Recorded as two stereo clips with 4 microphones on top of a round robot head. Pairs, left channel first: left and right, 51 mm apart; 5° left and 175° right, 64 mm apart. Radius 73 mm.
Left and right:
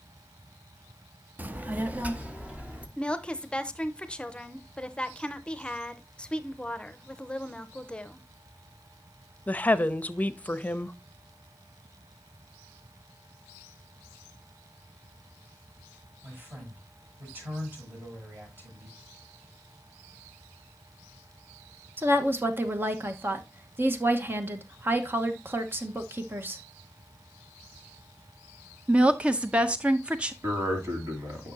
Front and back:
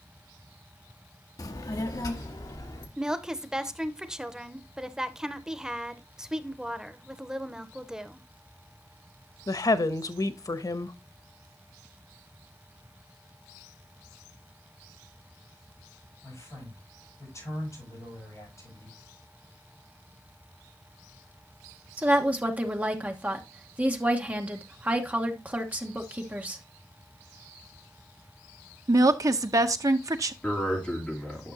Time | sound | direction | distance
1.4 | a child speaking | 35° right | 0.6 m
3.0 | a woman speaking | 120° left | 0.8 m
9.5 | a woman speaking | 30° left | 0.7 m
16.2 | a man speaking | 45° right | 7.5 m
22.0 | a woman speaking | 120° right | 1.1 m
28.9 | a woman speaking | 155° right | 0.7 m
30.4 | a man speaking | 70° right | 3 m